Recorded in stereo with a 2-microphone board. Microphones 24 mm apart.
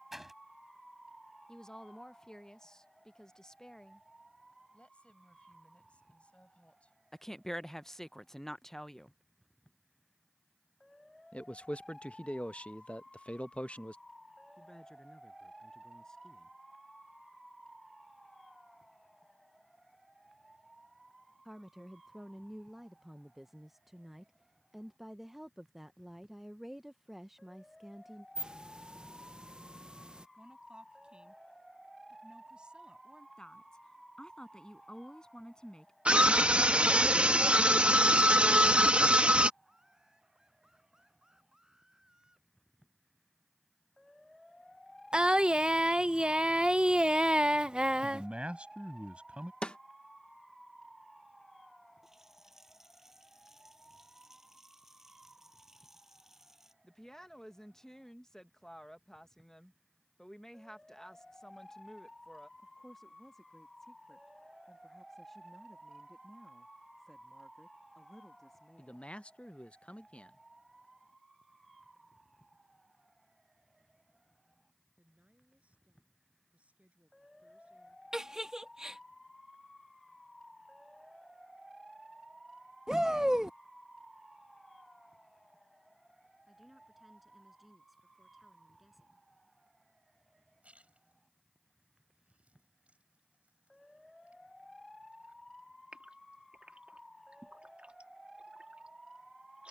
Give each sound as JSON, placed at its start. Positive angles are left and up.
{"t": 0.1, "sound": "a door slam", "side_deg": -5}
{"t": 1.5, "sound": "a woman speaking", "side_deg": 30}
{"t": 4.7, "sound": "a woman speaking", "side_deg": 65}
{"t": 7.1, "sound": "a woman speaking", "side_deg": 15}
{"t": 11.3, "sound": "a man speaking", "side_deg": 70}
{"t": 14.6, "sound": "a man speaking", "side_deg": 35}
{"t": 21.4, "sound": "a woman speaking", "side_deg": -5}
{"t": 28.4, "sound": "a hiss", "side_deg": -45}
{"t": 30.4, "sound": "a woman speaking", "side_deg": -40}
{"t": 33.4, "sound": "a woman speaking", "side_deg": 40}
{"t": 36.0, "sound": "a scream", "side_deg": -65}
{"t": 39.6, "sound": "laughter", "side_deg": -30}
{"t": 45.1, "sound": "singing", "side_deg": -45}
{"t": 48.0, "sound": "a man speaking", "side_deg": -65}
{"t": 49.6, "sound": "a snare drum", "side_deg": 55}
{"t": 52.0, "sound": "a running tap", "side_deg": -15}
{"t": 56.8, "sound": "a woman speaking", "side_deg": 20}
{"t": 62.6, "sound": "a woman speaking", "side_deg": 15}
{"t": 68.8, "sound": "a man speaking", "side_deg": 65}
{"t": 75.0, "sound": "a woman speaking", "side_deg": -90}
{"t": 78.1, "sound": "a giggle", "side_deg": -30}
{"t": 82.9, "sound": "a shout", "side_deg": -30}
{"t": 86.5, "sound": "a woman speaking", "side_deg": 0}
{"t": 90.6, "sound": "a splash", "side_deg": -85}
{"t": 95.9, "sound": "a gasp", "side_deg": -65}